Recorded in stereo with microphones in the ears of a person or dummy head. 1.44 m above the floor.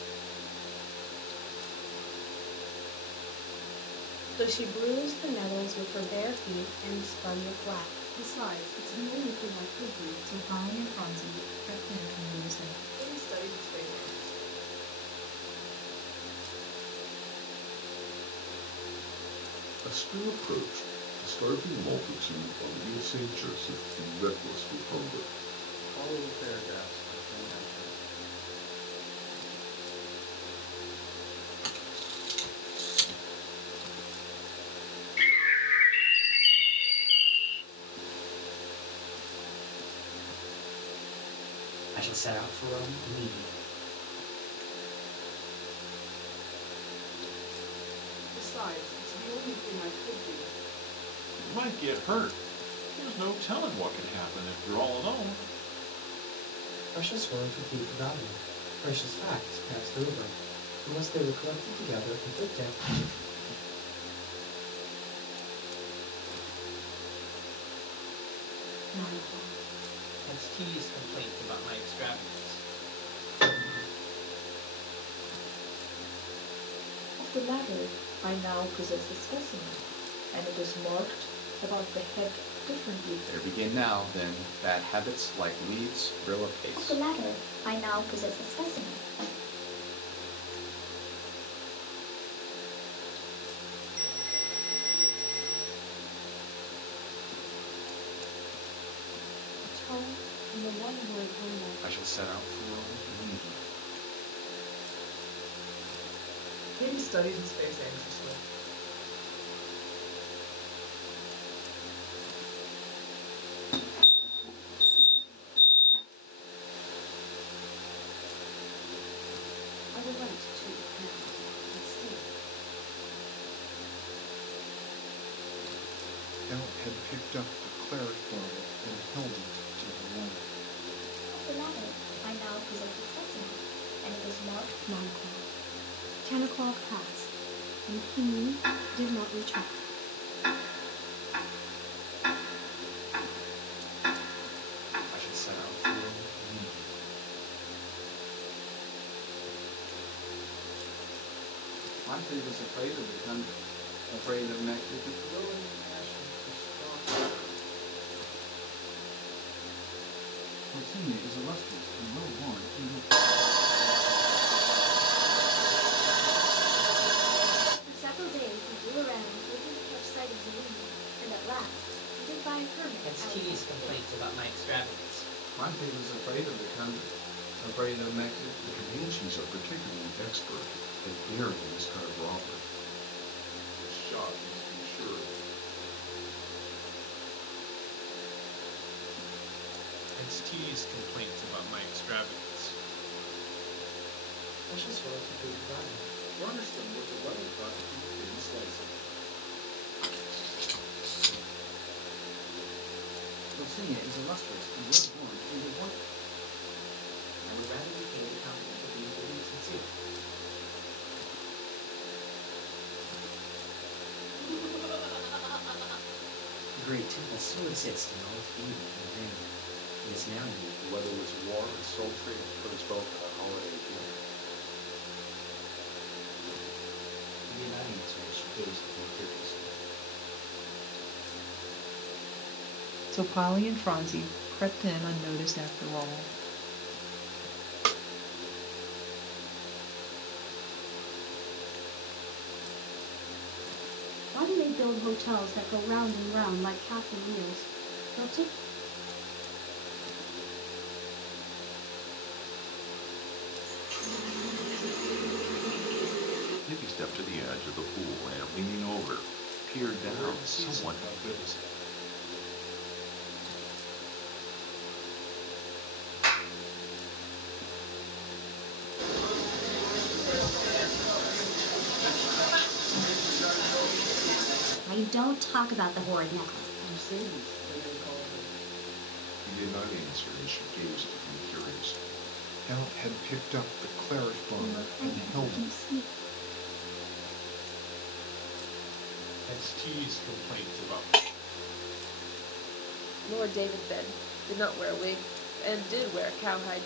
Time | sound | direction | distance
4.4 | a woman speaking | 25° left (ahead or behind) | 1.2 m
8.2 | a woman speaking | 50° right (ahead or behind) | 1.2 m
10.3 | a woman speaking | 50° right (ahead or behind) | 2.0 m
12.9 | a woman speaking | 55° right (ahead or behind) | 1.7 m
19.8 | a man speaking | 60° right (ahead or behind) | 0.8 m
25.8 | a man speaking | 30° left (ahead or behind) | 1.1 m
31.6 | a camera shutter | 50° right (ahead or behind) | 1.1 m
35.2 | a bird | 45° left (ahead or behind) | 0.5 m
41.9 | a man speaking | 30° right (ahead or behind) | 2.5 m
48.3 | a woman speaking | centre (ahead or behind) | 1.7 m
51.5 | a man speaking | 45° right (ahead or behind) | 1.3 m
56.9 | a man speaking | 25° right (ahead or behind) | 3 m
62.8 | a thud | centre (ahead or behind) | 3 m
68.9 | a woman speaking | centre (ahead or behind) | 1.9 m
70.3 | a man speaking | 10° right (ahead or behind) | 3 m
73.4 | a piano | 15° right (ahead or behind) | 3 m
77.2 | a woman speaking | 35° right (ahead or behind) | 1.8 m
83.3 | a man speaking | 35° right (ahead or behind) | 0.9 m
86.8 | a woman speaking | 5° left (ahead or behind) | 1.3 m
89.2 | a snare drum | 25° right (ahead or behind) | 3.5 m
94.0 | a bell | 30° right (ahead or behind) | 1.9 m
99.6 | a woman speaking | 20° left (ahead or behind) | 0.9 m
101.8 | a man speaking | 30° right (ahead or behind) | 0.8 m
106.8 | a woman speaking | 80° right | 1.5 m
113.7 | a fire alarm | 15° left (ahead or behind) | 0.6 m
119.9 | a woman speaking | 5° right (ahead or behind) | 1.7 m
126.5 | a man speaking | 10° right (ahead or behind) | 0.7 m
131.3 | a woman speaking | 10° left (ahead or behind) | 1.9 m
134.9 | a woman speaking | 35° right (ahead or behind) | 0.6 m
138.6 | ticking | 55° right (ahead or behind) | 1.8 m
145.1 | a man speaking | 45° right (ahead or behind) | 2 m
152.1 | a man speaking | centre (ahead or behind) | 3 m
155.2 | a man speaking | 30° right (ahead or behind) | 2.5 m
157.1 | a gunshot | 35° right (ahead or behind) | 2.0 m
160.7 | a man speaking | centre (ahead or behind) | 4 m
163.1 | sawing | 30° right (ahead or behind) | 0.5 m
167.9 | a woman speaking | 20° right (ahead or behind) | 2.5 m
173.0 | a man speaking | 55° right (ahead or behind) | 1.8 m
175.6 | a man speaking | 10° right (ahead or behind) | 3.5 m
178.6 | a man speaking | 25° left (ahead or behind) | 1.4 m
183.8 | a man speaking | 20° right (ahead or behind) | 2.0 m
190.2 | a man speaking | 75° right (ahead or behind) | 0.7 m
194.7 | a man speaking | 25° right (ahead or behind) | 4 m
196.4 | a man speaking | 60° right (ahead or behind) | 1.5 m
200.0 | a camera shutter | 5° left (ahead or behind) | 3 m
203.6 | a man speaking | 50° right (ahead or behind) | 0.6 m
204.9 | a whoosh | 55° left (ahead or behind) | 0.6 m
207.5 | a man speaking | 75° right (ahead or behind) | 1.5 m
214.3 | laughter | 30° right (ahead or behind) | 2.5 m
216.8 | a man speaking | 60° right (ahead or behind) | 1.3 m
220.8 | a man speaking | 30° right (ahead or behind) | 0.9 m
227.5 | a man speaking | 25° right (ahead or behind) | 4 m
233.1 | a woman speaking | 5° left (ahead or behind) | 0.5 m
237.8 | a snare drum | 65° right (ahead or behind) | 0.5 m
244.3 | a woman speaking | 75° right (ahead or behind) | 0.7 m
253.7 | a running tap | 40° right (ahead or behind) | 2 m
256.7 | a man speaking | 5° left (ahead or behind) | 0.7 m
260.1 | a man speaking | 10° left (ahead or behind) | 3 m
266.2 | a clap | 35° right (ahead or behind) | 2 m
269.0 | frying | 55° right (ahead or behind) | 1.5 m
274.9 | a woman speaking | 75° right (ahead or behind) | 1.0 m
276.8 | a woman speaking | 5° right (ahead or behind) | 2.5 m
279.4 | a man speaking | 75° right (ahead or behind) | 1.3 m
282.7 | a man speaking | 50° right (ahead or behind) | 0.8 m
284.6 | a woman speaking | 20° right (ahead or behind) | 3 m
289.5 | a man speaking | 30° right (ahead or behind) | 3 m
291.1 | breaking glass | 5° right (ahead or behind) | 4 m
293.2 | a woman speaking | 20° left (ahead or behind) | 0.6 m